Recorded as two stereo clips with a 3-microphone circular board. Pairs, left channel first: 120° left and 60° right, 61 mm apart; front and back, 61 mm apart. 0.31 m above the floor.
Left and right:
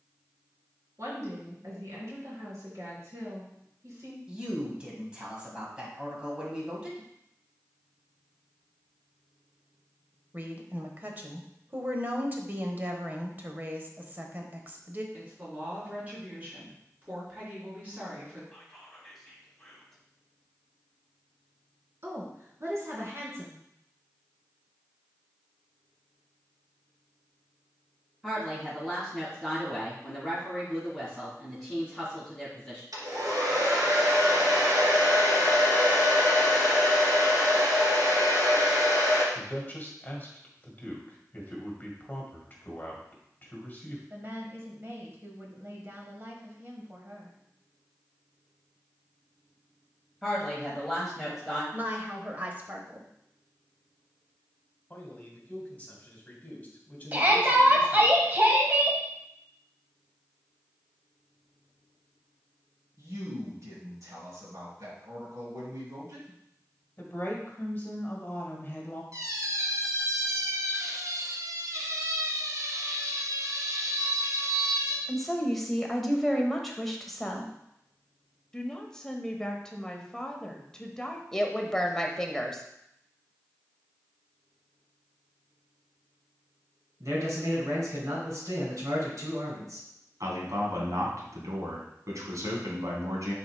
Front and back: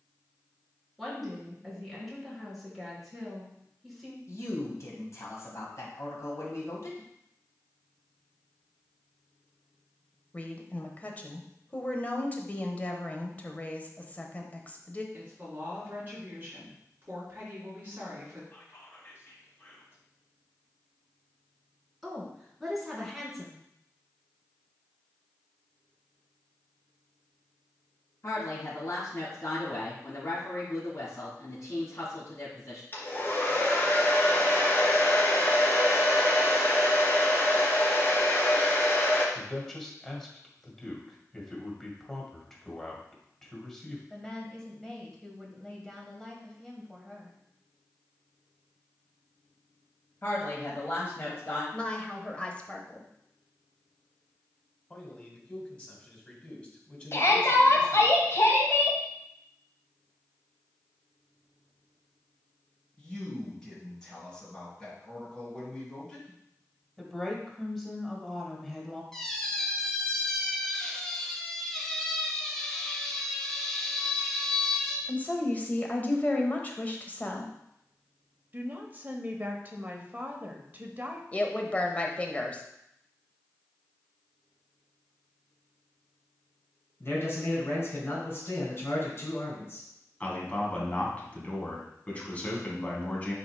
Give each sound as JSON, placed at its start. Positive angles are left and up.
{"t": 1.0, "sound": "a woman speaking", "azimuth_deg": -90, "distance_m": 4.0}
{"t": 4.3, "sound": "a man speaking", "azimuth_deg": 10, "distance_m": 2.5}
{"t": 10.3, "sound": "a woman speaking", "azimuth_deg": -35, "distance_m": 1.1}
{"t": 15.1, "sound": "a woman speaking", "azimuth_deg": -125, "distance_m": 4.0}
{"t": 18.5, "sound": "whispering", "azimuth_deg": 35, "distance_m": 2.0}
{"t": 22.0, "sound": "a woman speaking", "azimuth_deg": -95, "distance_m": 3.0}
{"t": 28.2, "sound": "a woman speaking", "azimuth_deg": 30, "distance_m": 3.0}
{"t": 32.9, "sound": "a hair dryer", "azimuth_deg": -55, "distance_m": 2.5}
{"t": 39.4, "sound": "a man speaking", "azimuth_deg": 75, "distance_m": 1.9}
{"t": 44.1, "sound": "a woman speaking", "azimuth_deg": -75, "distance_m": 1.8}
{"t": 50.2, "sound": "a woman speaking", "azimuth_deg": 30, "distance_m": 1.8}
{"t": 51.7, "sound": "a woman speaking", "azimuth_deg": -50, "distance_m": 1.1}
{"t": 54.9, "sound": "a man speaking", "azimuth_deg": 60, "distance_m": 2.0}
{"t": 57.1, "sound": "a shout", "azimuth_deg": -10, "distance_m": 1.7}
{"t": 63.0, "sound": "a man speaking", "azimuth_deg": -80, "distance_m": 3.0}
{"t": 67.0, "sound": "a woman speaking", "azimuth_deg": 80, "distance_m": 1.8}
{"t": 69.1, "sound": "a squeak", "azimuth_deg": -80, "distance_m": 1.2}
{"t": 75.1, "sound": "a woman speaking", "azimuth_deg": 35, "distance_m": 1.2}
{"t": 78.5, "sound": "a woman speaking", "azimuth_deg": -175, "distance_m": 1.0}
{"t": 81.3, "sound": "a woman speaking", "azimuth_deg": 45, "distance_m": 1.0}
{"t": 87.0, "sound": "a man speaking", "azimuth_deg": -45, "distance_m": 3.0}
{"t": 90.2, "sound": "a man speaking", "azimuth_deg": -65, "distance_m": 2.0}